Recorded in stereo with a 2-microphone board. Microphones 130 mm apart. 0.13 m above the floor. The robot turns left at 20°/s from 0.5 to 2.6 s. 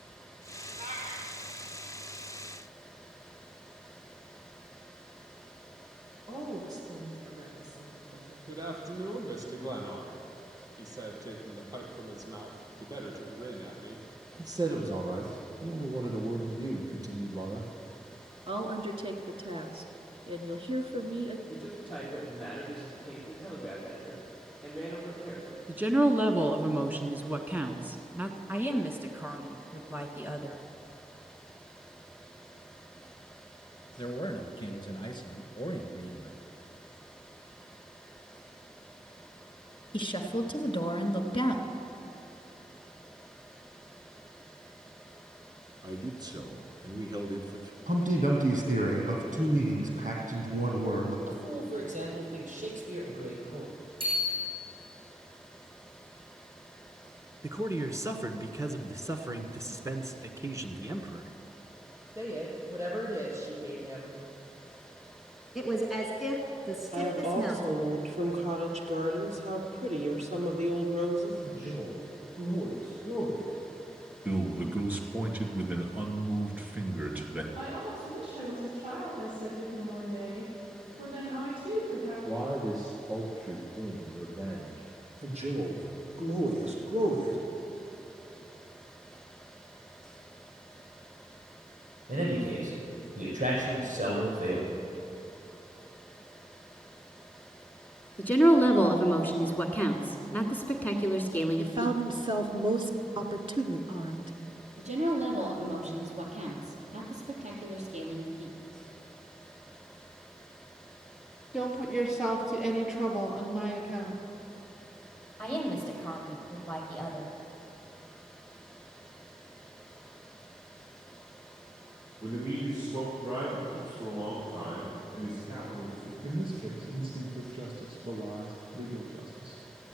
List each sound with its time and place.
0.8 s a cat meowing: 45° right (ahead or behind), 3.5 m; by 1.3 s 55° right (ahead or behind), 3.5 m
6.3 s a woman speaking: 25° right (ahead or behind), 5 m
8.5 s a man speaking: 25° right (ahead or behind), 3.5 m
14.4 s a man speaking: 30° right (ahead or behind), 3 m
18.5 s a woman speaking: 45° right (ahead or behind), 1.5 m
21.5 s a man speaking: centre (ahead or behind), 4 m
25.7 s a woman speaking: 15° right (ahead or behind), 1.2 m
28.5 s a woman speaking: 15° right (ahead or behind), 1.7 m
34.0 s a man speaking: 35° left (ahead or behind), 1.6 m
39.9 s a woman speaking: 40° left (ahead or behind), 1.4 m
45.8 s a man speaking: 30° right (ahead or behind), 1.5 m
47.9 s a man speaking: 75° right (ahead or behind), 4 m
51.3 s a man speaking: 70° right (ahead or behind), 5 m
54.0 s a bicycle bell: 40° right (ahead or behind), 5 m
57.4 s a man speaking: 25° right (ahead or behind), 1.4 m
62.1 s a woman speaking: 20° right (ahead or behind), 4.5 m
65.5 s a woman speaking: centre (ahead or behind), 1.6 m
66.9 s a woman speaking: 60° right (ahead or behind), 3 m
71.4 s a man speaking: 20° right (ahead or behind), 4 m
74.2 s a man speaking: 10° right (ahead or behind), 2.5 m
77.5 s a woman speaking: 45° right (ahead or behind), 5.5 m
82.2 s a man speaking: 30° right (ahead or behind), 3 m
85.2 s a man speaking: 55° right (ahead or behind), 4 m
92.1 s a man speaking: 75° right (ahead or behind), 5 m
98.2 s a woman speaking: 15° left (ahead or behind), 1.6 m
101.6 s a woman speaking: 40° right (ahead or behind), 1.6 m
104.8 s a woman speaking: 60° right (ahead or behind), 4 m
111.5 s a woman speaking: 5° right (ahead or behind), 3 m
115.4 s a woman speaking: 10° left (ahead or behind), 4.5 m
122.2 s a man speaking: 30° right (ahead or behind), 6.5 m
126.2 s a man speaking: 40° right (ahead or behind), 2.5 m